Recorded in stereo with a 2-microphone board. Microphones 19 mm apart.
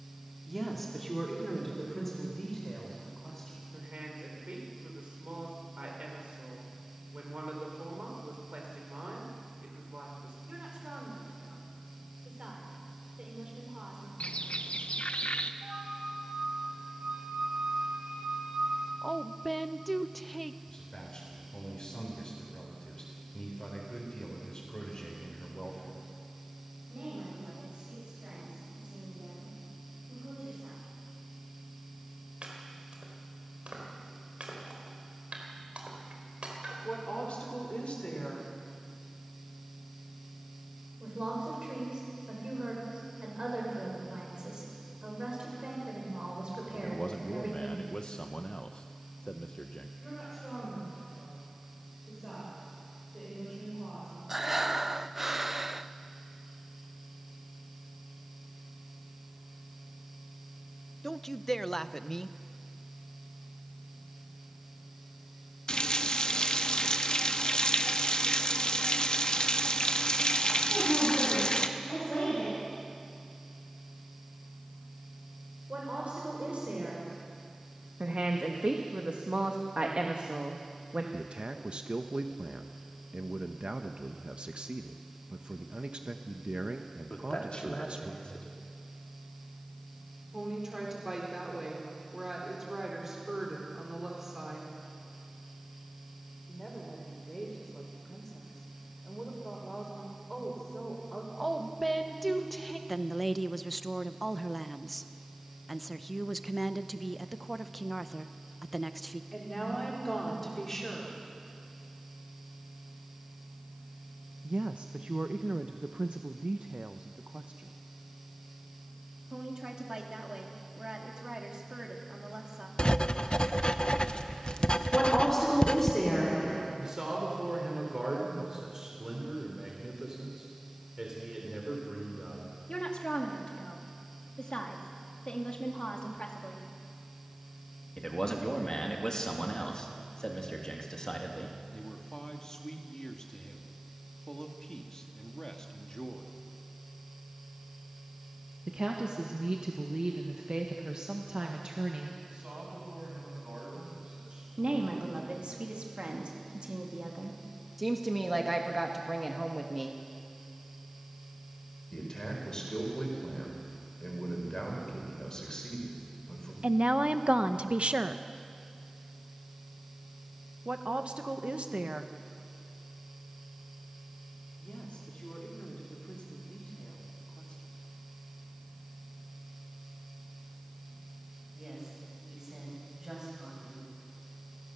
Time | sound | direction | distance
0.5 | a woman speaking | 10° left (ahead or behind) | 2.5 m
3.7 | a woman speaking | 90° right | 4 m
10.5 | a woman speaking | 60° right (ahead or behind) | 5 m
14.2 | a bird | 85° left | 0.8 m
15.6 | a flute | 75° right (ahead or behind) | 4.5 m
19.0 | a woman speaking | 5° left (ahead or behind) | 0.5 m
20.7 | a man speaking | 40° left (ahead or behind) | 4 m
26.9 | a woman speaking | 80° right | 8 m
32.4 | chopping | 70° right (ahead or behind) | 3.5 m
36.8 | a woman speaking | 85° left | 5 m
41.0 | a woman speaking | 45° right (ahead or behind) | 6 m
46.7 | a man speaking | 60° left (ahead or behind) | 0.7 m
50.0 | a woman speaking | 20° left (ahead or behind) | 6.5 m
54.3 | breathing | 10° right (ahead or behind) | 0.6 m
61.0 | a man speaking | 15° left (ahead or behind) | 0.6 m
65.7 | a running tap | 40° left (ahead or behind) | 1.0 m
70.7 | a woman speaking | 80° left | 7.5 m
75.7 | a woman speaking | 70° right (ahead or behind) | 4 m
78.0 | a woman speaking | 75° right (ahead or behind) | 1.4 m
81.1 | a man speaking | 55° right (ahead or behind) | 1.0 m
87.1 | a man speaking | 55° left (ahead or behind) | 3 m
90.3 | a woman speaking | 25° right (ahead or behind) | 4 m
96.5 | a woman speaking | 15° left (ahead or behind) | 4.5 m
101.4 | a woman speaking | centre (ahead or behind) | 1.6 m
102.9 | a woman speaking | centre (ahead or behind) | 0.8 m
109.3 | a woman speaking | 10° left (ahead or behind) | 4 m
114.4 | a woman speaking | 85° right | 0.7 m
119.3 | a woman speaking | 40° right (ahead or behind) | 2.5 m
122.8 | writing | 55° left (ahead or behind) | 0.8 m
124.9 | a woman speaking | 15° left (ahead or behind) | 3.5 m
126.8 | a man speaking | 30° right (ahead or behind) | 3.5 m
132.7 | a woman speaking | 55° left (ahead or behind) | 2.5 m
138.0 | a man speaking | 40° left (ahead or behind) | 2.5 m
141.7 | a man speaking | 35° left (ahead or behind) | 2.0 m
148.7 | a woman speaking | 45° right (ahead or behind) | 1.5 m
152.2 | a man speaking | 60° right (ahead or behind) | 7 m
154.6 | a woman speaking | 60° right (ahead or behind) | 2.5 m
157.8 | a woman speaking | 5° right (ahead or behind) | 1.4 m
161.9 | a man speaking | 30° left (ahead or behind) | 4.5 m
166.6 | a woman speaking | 70° right (ahead or behind) | 0.8 m
170.7 | a woman speaking | 70° right (ahead or behind) | 1.4 m
174.6 | a woman speaking | 75° left (ahead or behind) | 3 m
181.6 | a woman speaking | 25° right (ahead or behind) | 7.5 m